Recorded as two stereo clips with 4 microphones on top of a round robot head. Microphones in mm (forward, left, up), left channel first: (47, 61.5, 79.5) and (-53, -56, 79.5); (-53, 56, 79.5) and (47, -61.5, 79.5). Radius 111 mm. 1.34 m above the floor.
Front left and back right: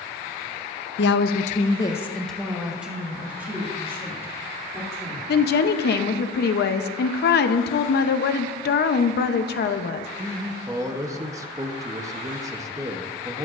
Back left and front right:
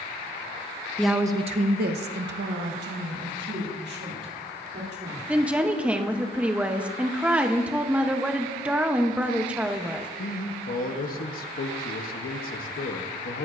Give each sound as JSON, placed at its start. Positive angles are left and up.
{"t": 1.0, "sound": "a woman speaking", "azimuth_deg": 45, "distance_m": 0.6}
{"t": 5.3, "sound": "a woman speaking", "azimuth_deg": 35, "distance_m": 0.7}
{"t": 10.2, "sound": "a man speaking", "azimuth_deg": 160, "distance_m": 0.9}